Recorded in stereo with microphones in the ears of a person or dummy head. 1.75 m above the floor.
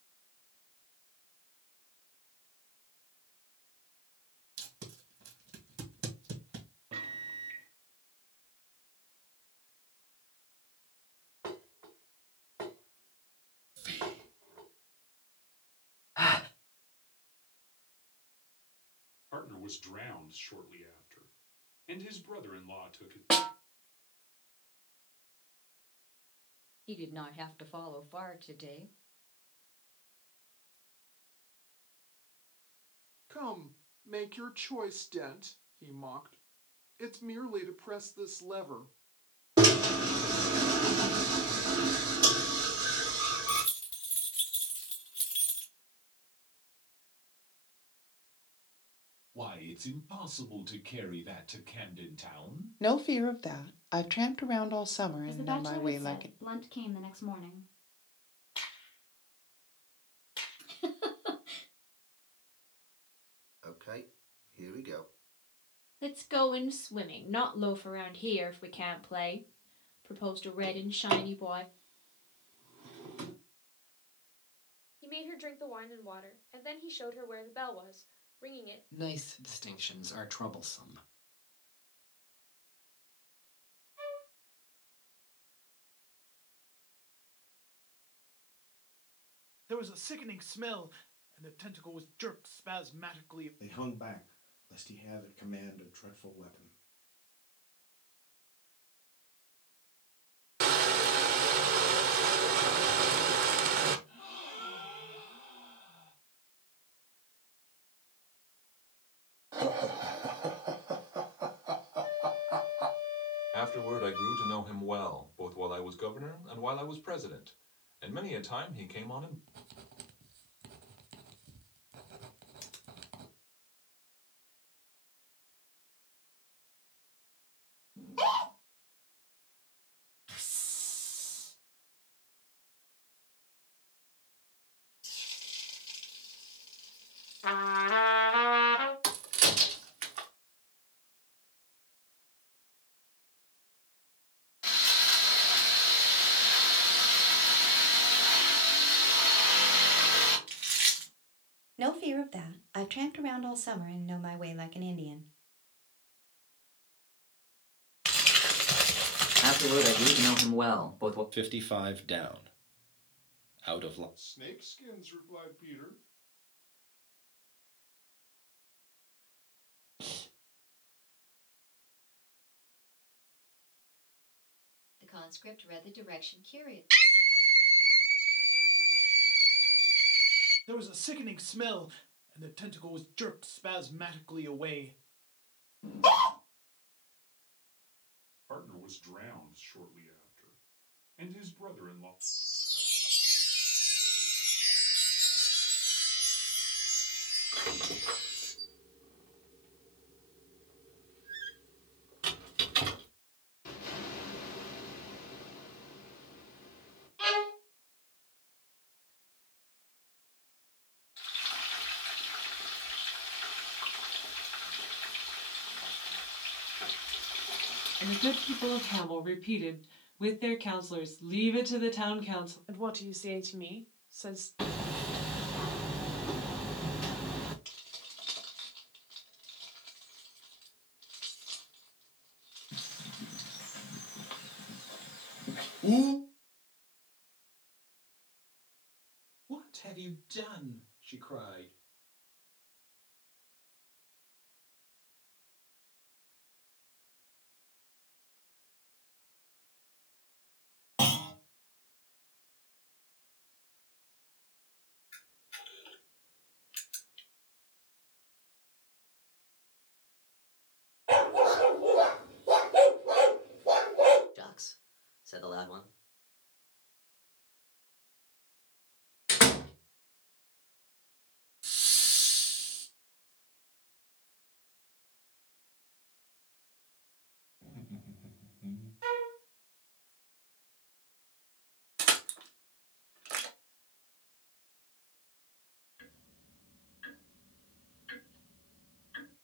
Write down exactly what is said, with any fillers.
Partner was drowned shortly after, and his brother-in-law took it. He did not have to follow far today. Come, make your choice, Dent, he mocked. It's merely to press this lever. Why, it's impossible to carry that to Camden Town. No fear of that. I've tramped around all summer and know my way like it. Blunt came the next morning. Okay, here we go. Let's go in swimming, not loaf around here if we can't play, proposed a red and shiny boy. He made her drink the wine and water, and then he showed her where the bell was, ringing it. Nice distinctions are troublesome. There was a sickening smell, and the tentacle was jerked spasmodically. They hung back, lest he have at command a dreadful weapon. Afterward I grew to know him well, both while I was governor and while I was president, and many a time he came on and... No fear of that. I've tramped around all summer and know my way like an Indian. Afterward, I grew to know him well, both what... Fifty-five down. Out of luck. Snake skins, replied Peter. The conscript read the direction curious. There was a sickening smell, and the tentacle was jerked spasmodically away. Partner was drowned shortly after, and his brother-in-law... And the good people of Hamel repeated with their councillors, "Leave it to the town council." And what do you say to me? Says... Ooh. What have you done? She cried. Said the loud one.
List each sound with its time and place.
4.6 s tape being pulled: 60° right (ahead or behind), 1.4 m
6.9 s a microwave: 30° right (ahead or behind), 0.5 m
11.4 s dishes clattering: 20° right (ahead or behind), 2.5 m
13.8 s whispering: 70° right (ahead or behind), 1.0 m
16.2 s a gasp: 15° left (ahead or behind), 0.5 m
19.3 s a man speaking: 60° left (ahead or behind), 2.5 m
23.3 s a snare drum: 5° left (ahead or behind), 0.9 m
26.9 s a woman speaking: 5° left (ahead or behind), 0.7 m
33.3 s a woman speaking: 10° right (ahead or behind), 0.5 m
39.6 s a drill: 20° right (ahead or behind), 1.7 m
43.5 s keys jangling: 60° left (ahead or behind), 3 m
49.3 s a man speaking: 20° right (ahead or behind), 1.4 m
52.8 s a woman speaking: 25° left (ahead or behind), 0.5 m
55.3 s a woman speaking: 30° left (ahead or behind), 0.7 m
58.5 s a crack: 25° left (ahead or behind), 1.1 m
60.6 s a giggle: 15° left (ahead or behind), 0.8 m
63.6 s a man speaking: 55° right (ahead or behind), 1.0 m
66.0 s a woman speaking: 25° left (ahead or behind), 0.6 m
70.6 s a drawer: 40° right (ahead or behind), 2.5 m
75.0 s a woman speaking: 20° left (ahead or behind), 0.8 m
78.9 s a man speaking: 75° left (ahead or behind), 0.9 m
84.0 s a flute: 10° right (ahead or behind), 1.2 m
89.7 s a man speaking: 15° right (ahead or behind), 0.6 m
93.6 s a man speaking: 40° left (ahead or behind), 0.8 m
100.6 s crushing: 45° right (ahead or behind), 0.6 m
104.1 s a gasp: 40° left (ahead or behind), 2.5 m
109.5 s laughter: 15° right (ahead or behind), 0.6 m
112.0 s a flute: 35° left (ahead or behind), 1.2 m
113.5 s a man speaking: 55° left (ahead or behind), 2.5 m
119.5 s writing: 55° right (ahead or behind), 0.7 m
122.6 s a finger snap: 40° left (ahead or behind), 1.0 m
128.0 s a scream: 20° left (ahead or behind), 1.4 m
130.3 s a hiss: centre (ahead or behind), 1.3 m
135.0 s frying: 30° left (ahead or behind), 2.5 m
137.4 s a trumpet: 55° left (ahead or behind), 0.9 m
139.0 s a crack: 35° right (ahead or behind), 1.1 m
144.6 s sawing: 55° left (ahead or behind), 1.7 m
150.5 s chewing: 10° right (ahead or behind), 1.1 m
151.8 s a woman speaking: 35° right (ahead or behind), 0.8 m
158.1 s crumpling: 5° left (ahead or behind), 1.1 m
159.4 s a man speaking: 10° right (ahead or behind), 1.1 m
161.3 s a man speaking: 25° right (ahead or behind), 0.6 m
164.2 s a man speaking: 35° left (ahead or behind), 1.0 m
170.0 s breathing: 25° right (ahead or behind), 0.6 m
175.0 s a woman speaking: 70° left (ahead or behind), 2.5 m
176.9 s a scream: 65° right (ahead or behind), 1.2 m
180.7 s a man speaking: 20° right (ahead or behind), 0.5 m
185.8 s a scream: 50° left (ahead or behind), 1.3 m
188.5 s a man speaking: 40° right (ahead or behind), 1.6 m
192.2 s a chime: 40° left (ahead or behind), 3 m
197.5 s a squeak: 20° right (ahead or behind), 0.7 m
203.7 s an explosion: 45° left (ahead or behind), 1.1 m
207.2 s a violin: centre (ahead or behind), 0.7 m
211.2 s frying: 35° left (ahead or behind), 2.5 m
218.0 s a woman speaking: 30° left (ahead or behind), 2 m
222.7 s a woman speaking: 15° right (ahead or behind), 0.7 m
224.6 s hammering: 5° left (ahead or behind), 1.0 m
227.7 s keys jangling: 15° left (ahead or behind), 0.8 m
232.7 s a bird: 35° left (ahead or behind), 0.9 m
239.5 s a man speaking: centre (ahead or behind), 1.3 m
251.0 s a clunk: 10° left (ahead or behind), 0.8 m
255.1 s a camera shutter: 35° left (ahead or behind), 1.3 m
261.1 s a dog barking: 20° right (ahead or behind), 1.3 m
264.4 s a man speaking: 65° left (ahead or behind), 1.1 m
269.3 s a door slam: 55° left (ahead or behind), 0.9 m
271.6 s a hiss: 50° right (ahead or behind), 2 m
277.6 s laughter: 20° left (ahead or behind), 1.1 m
279.0 s a flute: 45° right (ahead or behind), 0.6 m
282.0 s crushing: 55° right (ahead or behind), 1.3 m
286.0 s ticking: 40° left (ahead or behind), 3 m